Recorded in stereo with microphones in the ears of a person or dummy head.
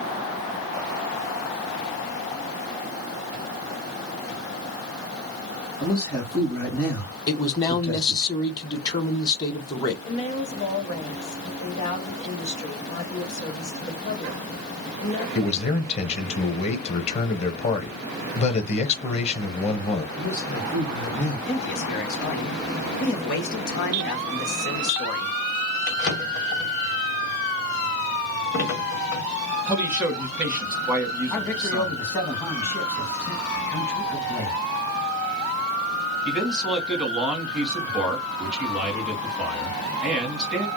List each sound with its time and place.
5.8 s a man speaking: 10° left (ahead or behind), 1.2 m
7.3 s a man speaking: 25° left (ahead or behind), 0.9 m
10.1 s a woman speaking: 35° left (ahead or behind), 1.4 m
15.3 s a man speaking: 35° left (ahead or behind), 0.9 m
20.1 s a man speaking: 10° left (ahead or behind), 1.4 m
21.5 s a man speaking: 60° left (ahead or behind), 1.1 m
25.9 s a drawer: 50° left (ahead or behind), 1.8 m
29.7 s a man speaking: 10° right (ahead or behind), 1.1 m
31.3 s a man speaking: 10° left (ahead or behind), 1.6 m
36.2 s a man speaking: centre (ahead or behind), 1.2 m